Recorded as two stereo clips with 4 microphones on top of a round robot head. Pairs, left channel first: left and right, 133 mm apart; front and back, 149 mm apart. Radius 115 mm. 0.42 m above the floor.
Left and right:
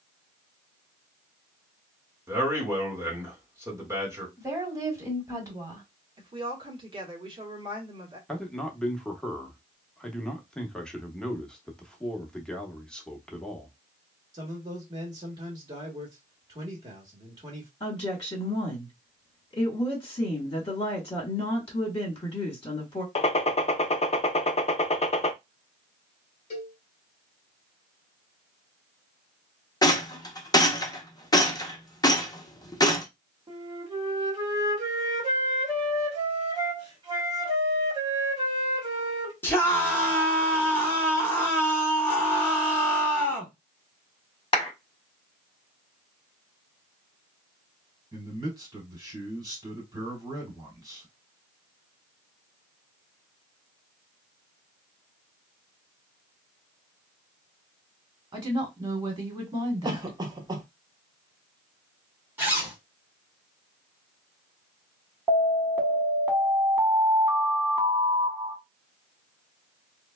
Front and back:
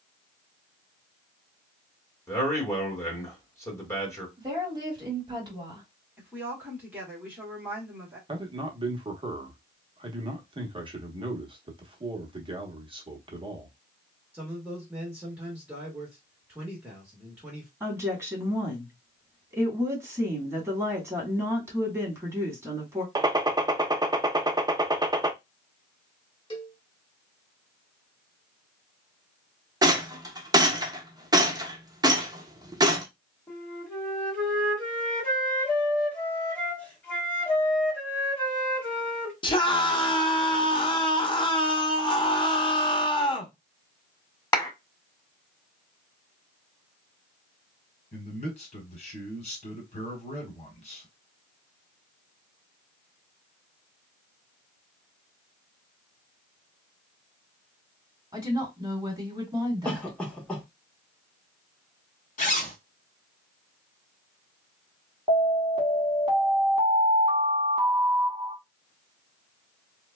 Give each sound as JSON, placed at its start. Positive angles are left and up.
{"t": 2.3, "sound": "a man speaking", "azimuth_deg": -55, "distance_m": 1.5}
{"t": 4.4, "sound": "a woman speaking", "azimuth_deg": -140, "distance_m": 1.6}
{"t": 6.2, "sound": "a woman speaking", "azimuth_deg": -105, "distance_m": 1.4}
{"t": 8.3, "sound": "a man speaking", "azimuth_deg": 170, "distance_m": 1.0}
{"t": 14.3, "sound": "a man speaking", "azimuth_deg": -110, "distance_m": 1.1}
{"t": 17.8, "sound": "a woman speaking", "azimuth_deg": 115, "distance_m": 1.3}
{"t": 23.1, "sound": "a gunshot", "azimuth_deg": 120, "distance_m": 0.5}
{"t": 26.5, "sound": "a cowbell", "azimuth_deg": 50, "distance_m": 1.1}
{"t": 29.8, "sound": "a rattle", "azimuth_deg": 130, "distance_m": 0.8}
{"t": 33.5, "sound": "a flute", "azimuth_deg": -75, "distance_m": 1.3}
{"t": 39.4, "sound": "a scream", "azimuth_deg": 25, "distance_m": 0.9}
{"t": 44.5, "sound": "a clap", "azimuth_deg": 60, "distance_m": 1.5}
{"t": 48.1, "sound": "a man speaking", "azimuth_deg": -35, "distance_m": 1.4}
{"t": 58.3, "sound": "a woman speaking", "azimuth_deg": -130, "distance_m": 1.8}
{"t": 59.9, "sound": "a cough", "azimuth_deg": -80, "distance_m": 1.1}
{"t": 62.4, "sound": "a zipper", "azimuth_deg": -15, "distance_m": 1.1}
{"t": 65.3, "sound": "an alarm", "azimuth_deg": -155, "distance_m": 1.5}